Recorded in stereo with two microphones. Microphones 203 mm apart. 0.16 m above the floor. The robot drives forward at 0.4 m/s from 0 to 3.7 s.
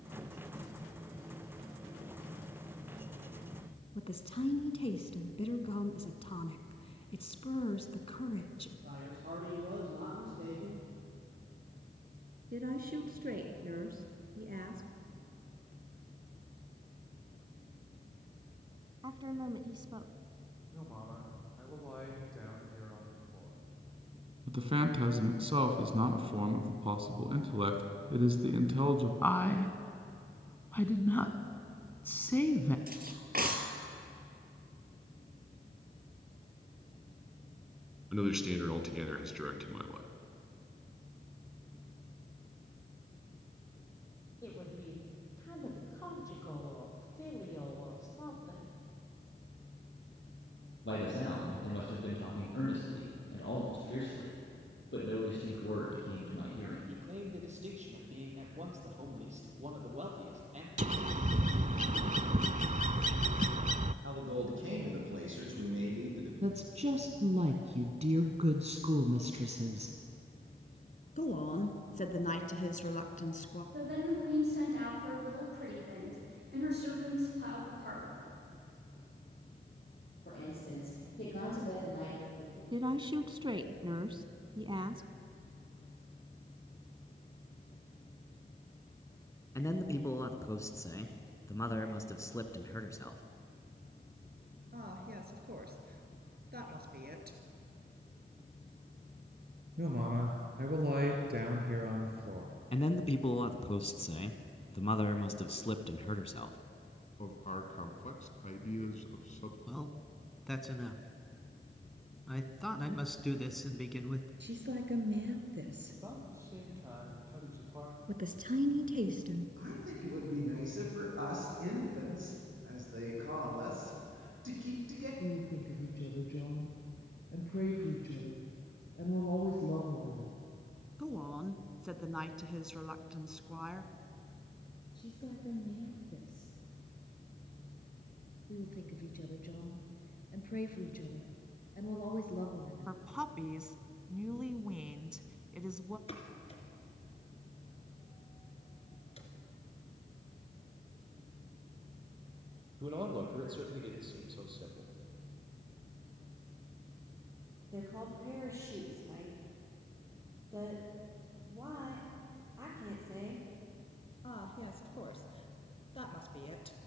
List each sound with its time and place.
4.0 s a woman speaking: 30° left (ahead or behind), 1.4 m
8.8 s a man speaking: 60° right (ahead or behind), 5 m
12.5 s a woman speaking: 45° right (ahead or behind), 2.5 m
19.0 s a woman speaking: 25° right (ahead or behind), 1.0 m
20.7 s a man speaking: 5° left (ahead or behind), 6 m
24.5 s a man speaking: 30° right (ahead or behind), 1.7 m
29.2 s a woman speaking: 10° left (ahead or behind), 1.1 m
32.9 s cutlery clinking: 50° right (ahead or behind), 1.8 m
38.1 s a man speaking: centre (ahead or behind), 1.8 m
44.4 s a woman speaking: 15° left (ahead or behind), 6 m
50.9 s a man speaking: 65° left (ahead or behind), 4.5 m
56.9 s a man speaking: 35° right (ahead or behind), 5 m
60.8 s a bird: 35° right (ahead or behind), 0.5 m
64.0 s a man speaking: 75° right (ahead or behind), 6 m
66.4 s a woman speaking: 35° right (ahead or behind), 1.3 m
71.2 s a woman speaking: 40° left (ahead or behind), 1.8 m
73.7 s a woman speaking: 55° right (ahead or behind), 8.5 m
80.2 s a woman speaking: 55° left (ahead or behind), 8 m
82.7 s a woman speaking: 25° right (ahead or behind), 1.1 m
89.5 s a man speaking: 15° left (ahead or behind), 1.6 m
94.7 s a woman speaking: 50° right (ahead or behind), 3 m
99.8 s a man speaking: 55° right (ahead or behind), 2.5 m
102.7 s a man speaking: 30° left (ahead or behind), 1.2 m
107.2 s a man speaking: 35° left (ahead or behind), 1.8 m
109.7 s a man speaking: centre (ahead or behind), 1.3 m
114.4 s a woman speaking: 65° right (ahead or behind), 3 m
115.9 s a man speaking: 15° right (ahead or behind), 5 m
118.1 s a woman speaking: 45° right (ahead or behind), 1.6 m
119.6 s a woman speaking: 75° right (ahead or behind), 8 m
125.2 s a woman speaking: 60° left (ahead or behind), 3 m
131.0 s a woman speaking: 5° right (ahead or behind), 1.3 m
134.9 s a woman speaking: 20° left (ahead or behind), 2.5 m
138.5 s a woman speaking: 45° left (ahead or behind), 2.5 m
142.9 s a woman speaking: 5° right (ahead or behind), 1.1 m
146.1 s a pop: 30° left (ahead or behind), 2.5 m
152.8 s a man speaking: 25° right (ahead or behind), 4 m
157.7 s a woman speaking: 15° right (ahead or behind), 5.5 m
164.2 s a woman speaking: 30° left (ahead or behind), 2 m